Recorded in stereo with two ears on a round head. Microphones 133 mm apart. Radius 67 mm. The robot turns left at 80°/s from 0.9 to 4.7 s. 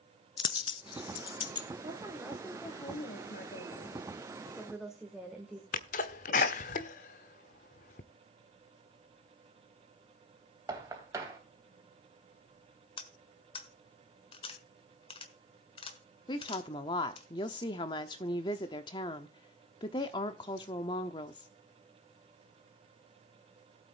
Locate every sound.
0.4 s a dropped coin: 30° left (ahead or behind), 0.5 m; by 1.7 s 25° left (ahead or behind), 0.5 m
1.8 s a woman speaking: 135° right, 2 m; by 5.6 s 5° right, 2 m
5.7 s a sneeze: 60° left (ahead or behind), 1.2 m
10.7 s knocking: 20° right (ahead or behind), 3.5 m
13.0 s cutlery clinking: 35° left (ahead or behind), 1.3 m
16.3 s a woman speaking: 30° left (ahead or behind), 1.0 m